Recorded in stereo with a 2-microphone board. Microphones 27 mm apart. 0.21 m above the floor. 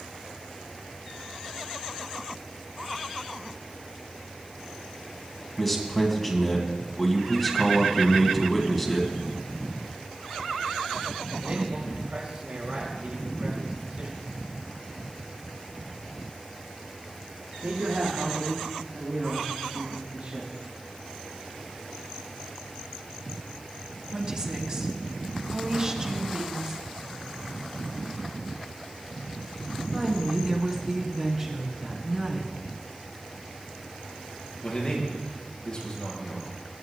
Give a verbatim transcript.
Miss Plantagenet, will you please call up your maid to witness it? Take your hat off the wheel of the ship. twenty-six. Polish Jews. Finally, there was the adventure of that night. What an name. This was not your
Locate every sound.
5.6 s a man speaking: centre (ahead or behind), 2.0 m
11.4 s a man speaking: 60° right (ahead or behind), 4.5 m
17.6 s a man speaking: 70° right (ahead or behind), 6 m
24.1 s a woman speaking: 35° right (ahead or behind), 1.7 m
29.9 s a woman speaking: 20° right (ahead or behind), 2.5 m
34.6 s a man speaking: 30° left (ahead or behind), 4 m